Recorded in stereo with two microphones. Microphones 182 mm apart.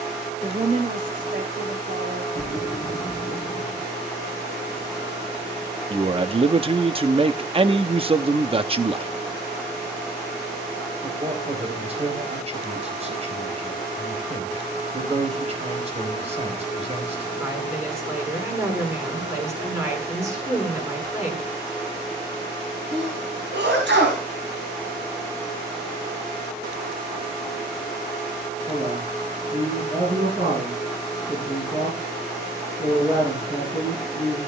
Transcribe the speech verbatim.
The woman was suspected of violating You are at liberty to make any use of them that you like. But what other internal attributes of such a nature do you think than those which my eternal sense possessed? Five minutes later, another man placed a knife and spoon at my plate. Hello, you can have your father, said the clock, or Adam, can I please?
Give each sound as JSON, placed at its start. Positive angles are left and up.
{"t": 0.4, "sound": "a woman speaking", "side_deg": -25, "distance_m": 0.5}
{"t": 2.4, "sound": "a splash", "side_deg": -65, "distance_m": 3.0}
{"t": 5.9, "sound": "a man speaking", "side_deg": -30, "distance_m": 0.6}
{"t": 11.0, "sound": "a man speaking", "side_deg": -35, "distance_m": 4.0}
{"t": 17.4, "sound": "a woman speaking", "side_deg": -15, "distance_m": 7.5}
{"t": 22.9, "sound": "a sneeze", "side_deg": -80, "distance_m": 4.5}
{"t": 28.7, "sound": "a man speaking", "side_deg": -25, "distance_m": 7.5}